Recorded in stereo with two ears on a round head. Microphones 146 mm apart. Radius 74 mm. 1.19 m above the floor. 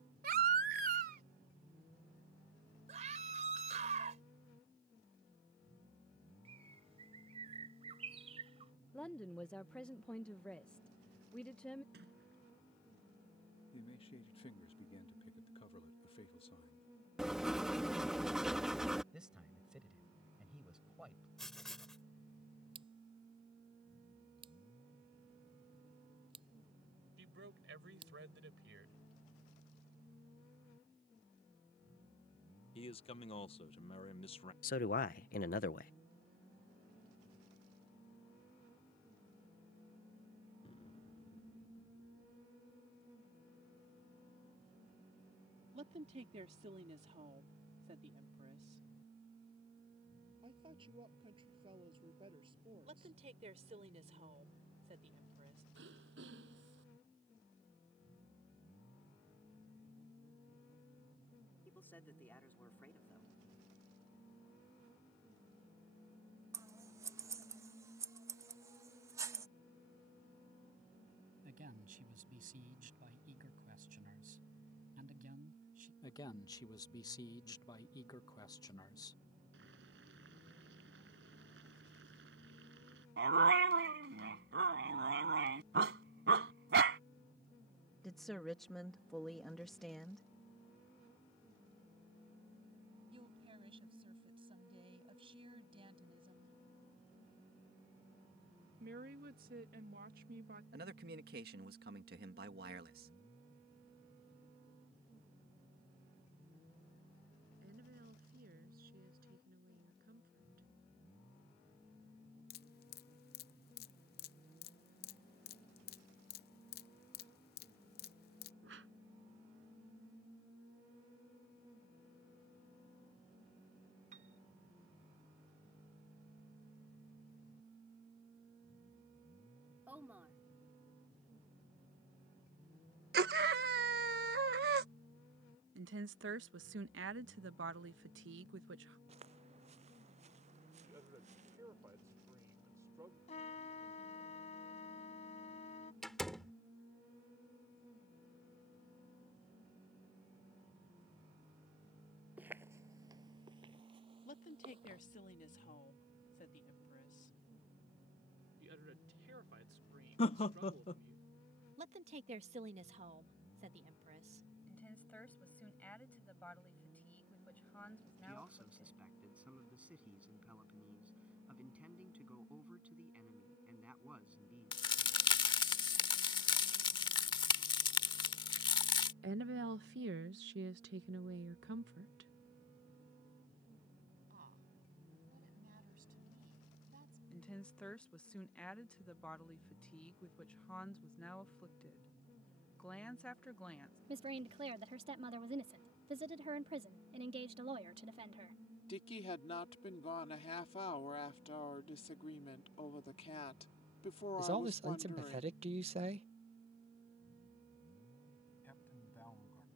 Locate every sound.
0.2 s a baby crying: 60° right (ahead or behind)
2.9 s a scream: 40° right (ahead or behind)
6.5 s a bird: 40° right (ahead or behind)
8.9 s a woman speaking: 5° left (ahead or behind)
11.9 s a sliding door: 75° right (ahead or behind)
13.7 s a man speaking: 35° left (ahead or behind)
17.2 s writing: 5° right (ahead or behind)
19.1 s a man speaking: 5° right (ahead or behind)
21.4 s writing: centre (ahead or behind)
22.8 s scissors: 35° right (ahead or behind)
27.2 s a man speaking: 85° right
32.8 s a man speaking: 35° left (ahead or behind)
34.6 s a man speaking: 55° left (ahead or behind)
40.6 s an explosion: 35° left (ahead or behind)
45.7 s a woman speaking: 45° right (ahead or behind)
50.4 s a woman speaking: 35° right (ahead or behind)
52.9 s a woman speaking: 40° right (ahead or behind)
55.7 s throat clearing: 85° right
61.6 s a man speaking: 10° left (ahead or behind)
66.5 s scissors: 15° right (ahead or behind)
71.4 s a man speaking: 50° right (ahead or behind)
76.0 s a man speaking: 25° left (ahead or behind)
79.5 s boiling: 85° right
83.2 s a dog barking: 70° right (ahead or behind)
88.0 s a woman speaking: centre (ahead or behind)
93.1 s a woman speaking: 35° right (ahead or behind)
98.8 s a woman speaking: 55° right (ahead or behind)
100.7 s a man speaking: 60° right (ahead or behind)
107.6 s a woman speaking: 65° right (ahead or behind)
112.5 s dripping: 65° left (ahead or behind)
118.6 s a whoosh: 85° right
124.1 s a piano: 45° right (ahead or behind)
129.9 s a woman speaking: 10° right (ahead or behind)
133.1 s a scream: 65° right (ahead or behind)
135.8 s a woman speaking: 85° right
139.1 s footsteps: 40° right (ahead or behind); by 141.6 s 50° right (ahead or behind)
140.8 s a man speaking: 20° right (ahead or behind)
143.3 s a trumpet: 45° left (ahead or behind)
146.0 s a door slam: centre (ahead or behind)
152.4 s footsteps: 10° right (ahead or behind); by 155.0 s 30° right (ahead or behind)
154.2 s a woman speaking: 50° left (ahead or behind)
158.6 s a man speaking: 65° right (ahead or behind)
160.2 s laughter: 35° left (ahead or behind)
161.8 s a woman speaking: 40° right (ahead or behind)
164.7 s a woman speaking: 10° left (ahead or behind)
168.2 s a man speaking: 10° right (ahead or behind)
174.7 s a crack: 30° left (ahead or behind)
179.2 s a woman speaking: 80° right
184.3 s a woman speaking: 60° right (ahead or behind)
187.3 s a woman speaking: 5° left (ahead or behind)
194.1 s a woman speaking: 40° right (ahead or behind)
198.9 s a woman speaking: 35° left (ahead or behind)
204.4 s a man speaking: 35° right (ahead or behind)
208.6 s a man speaking: 10° left (ahead or behind)